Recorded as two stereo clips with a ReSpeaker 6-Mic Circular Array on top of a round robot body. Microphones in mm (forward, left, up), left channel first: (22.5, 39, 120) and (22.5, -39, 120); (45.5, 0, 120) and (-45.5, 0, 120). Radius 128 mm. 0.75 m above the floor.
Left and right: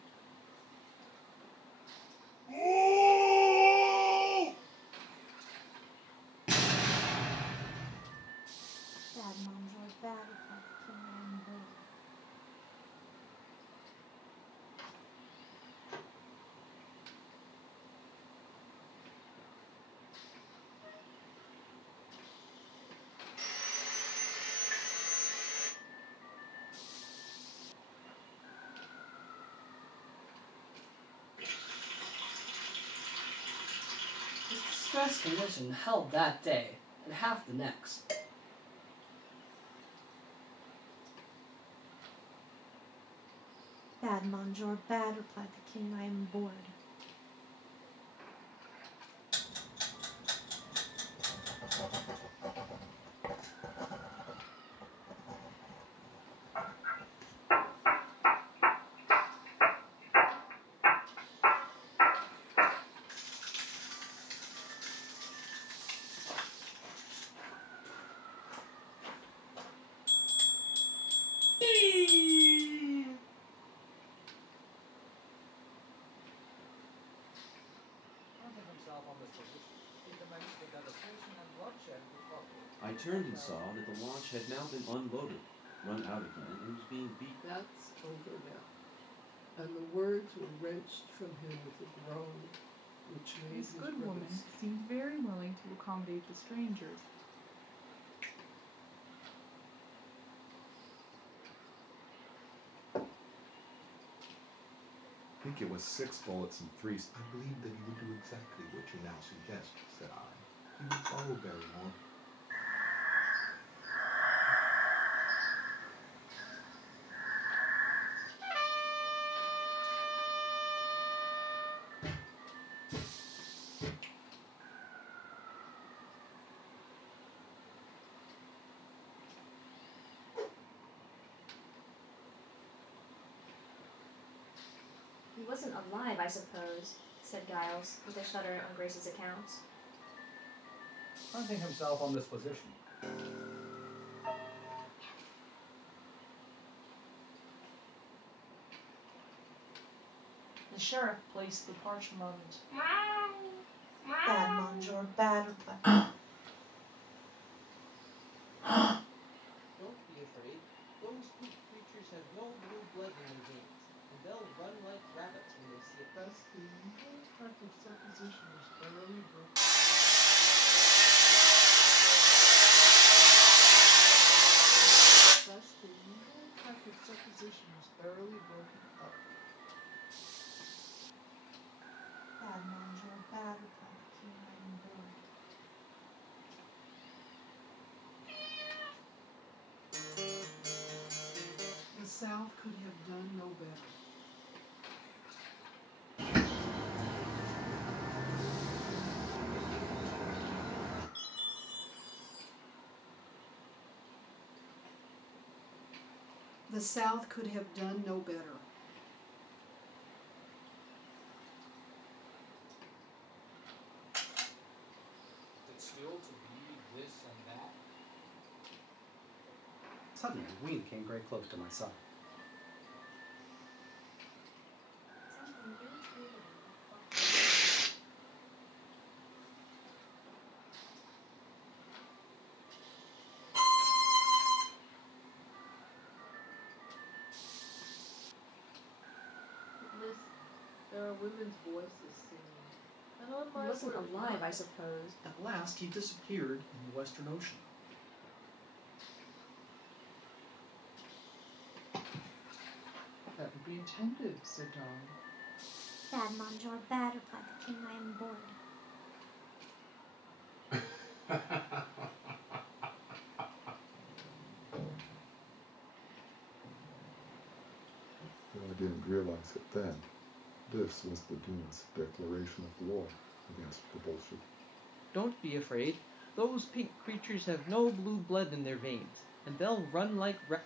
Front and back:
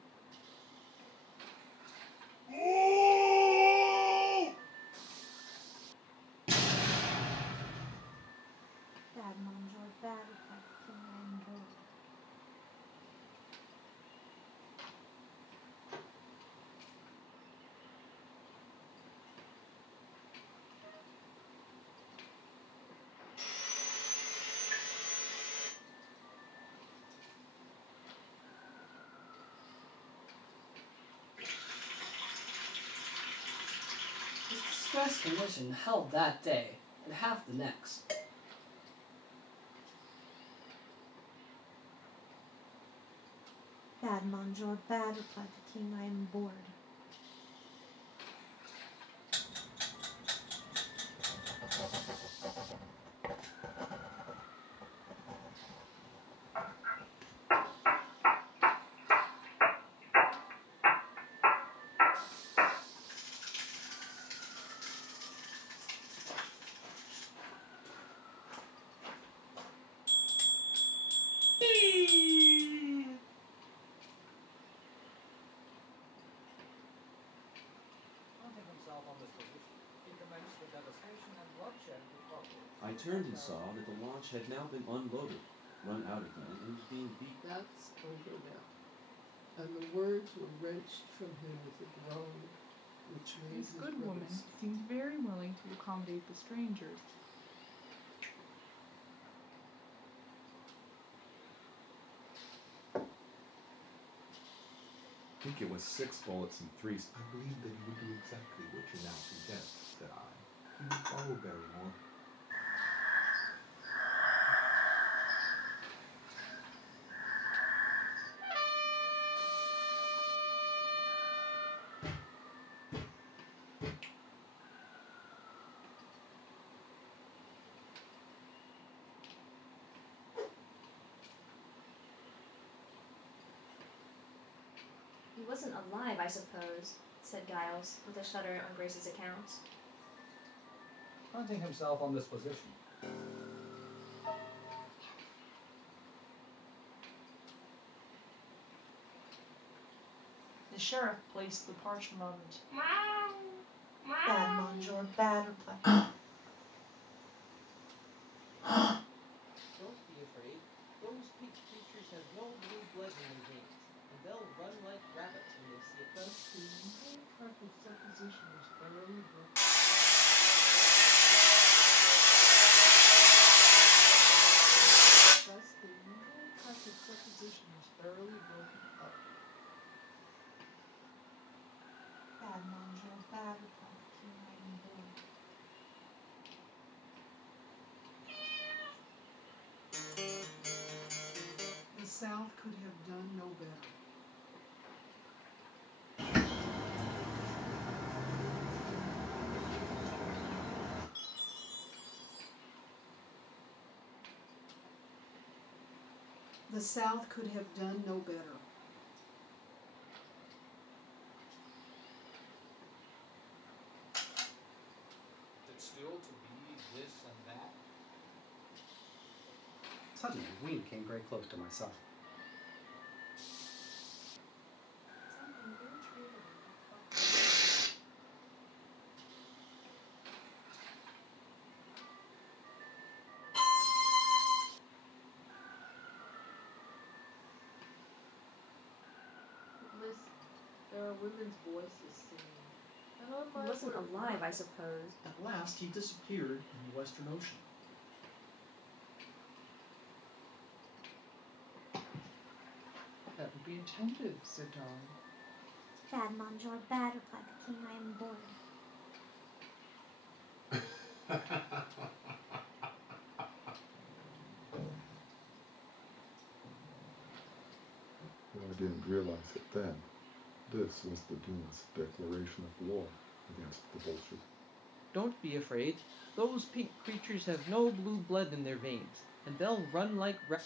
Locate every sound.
2.5 s a scream: 130° left, 1.6 m; by 4.6 s 55° right, 1.1 m
6.5 s an explosion: 165° right, 1.1 m
9.2 s a woman speaking: 115° left, 0.5 m
14.8 s a microwave: 135° left, 1.0 m
20.8 s a flute: 170° left, 1.1 m
23.4 s sawing: 10° left, 1.0 m
24.7 s tapping: 155° left, 0.7 m
31.4 s a running tap: 100° right, 1.5 m
34.5 s a man speaking: 155° right, 1.0 m
38.1 s dishes clattering: 75° left, 1.6 m
44.0 s a woman speaking: 15° right, 0.7 m
49.3 s ticking: 70° left, 0.7 m
51.2 s writing: 100° left, 0.7 m
56.5 s hammering: 70° left, 1.0 m
63.1 s a crack: 55° right, 1.4 m
66.2 s footsteps: 10° right, 1.4 m; by 69.8 s 125° left, 1.4 m
70.1 s a bell: 125° right, 1.3 m
71.6 s singing: 130° left, 1.3 m
78.4 s a man speaking: 110° right, 1.4 m
82.8 s a man speaking: 160° left, 0.6 m
87.4 s a woman speaking: 145° left, 0.7 m
93.5 s a woman speaking: 120° right, 0.6 m
98.2 s a finger snap: 25° left, 0.9 m
103.0 s knocking: 95° left, 0.6 m
105.4 s a man speaking: 125° right, 0.5 m
107.1 s a man speaking: 165° left, 1.1 m
110.9 s a drawer: 120° right, 0.9 m
112.5 s breathing: 30° right, 1.5 m
118.4 s a trumpet: 165° right, 0.7 m
122.0 s a thud: 50° left, 0.8 m
124.0 s a finger snap: 100° right, 1.1 m
130.3 s a whoosh: 55° left, 1.2 m
135.4 s a woman speaking: 50° left, 1.1 m
141.3 s a man speaking: 20° left, 1.1 m
143.0 s a piano: 15° right, 0.6 m
145.0 s whispering: 20° left, 1.1 m
150.7 s a woman speaking: 85° right, 1.2 m
152.7 s a cat meowing: 170° left, 1.2 m
154.3 s a woman speaking: 105° right, 1.6 m
155.8 s a gasp: 30° left, 0.8 m
159.8 s a woman speaking: 80° left, 1.4 m
166.1 s a woman speaking: straight behind, 1.1 m
169.6 s hammering: 60° right, 0.6 m
175.4 s a woman speaking: 50° left, 1.0 m
182.4 s a woman speaking: 75° left, 1.7 m
188.2 s a cat meowing: 175° left, 0.5 m
189.9 s a guitar: 85° right, 0.7 m
191.9 s a woman speaking: 95° left, 1.0 m
196.2 s a bird: 95° right, 1.5 m
201.2 s a chime: 30° right, 1.8 m
206.7 s a woman speaking: 5° left, 0.9 m
214.1 s a camera shutter: 40° right, 1.6 m
215.7 s a man speaking: 95° right, 1.6 m
220.2 s a man speaking: 75° right, 0.9 m
225.3 s a woman speaking: 30° right, 1.7 m
227.1 s tearing paper: 175° right, 0.5 m
233.5 s a violin: 80° right, 1.2 m
239.8 s a woman speaking: 35° left, 1.0 m
243.6 s a woman speaking: 115° left, 0.7 m
245.2 s a man speaking: 35° right, 1.3 m
251.9 s footsteps: straight behind, 0.8 m; by 253.4 s 80° right, 1.1 m
253.4 s a woman speaking: 110° left, 1.2 m
256.1 s a woman speaking: 145° right, 0.7 m
260.7 s laughter: 145° right, 1.5 m
263.9 s a sliding door: 15° left, 0.9 m
268.5 s a man speaking: 120° left, 0.8 m
275.1 s a woman speaking: 135° left, 0.5 m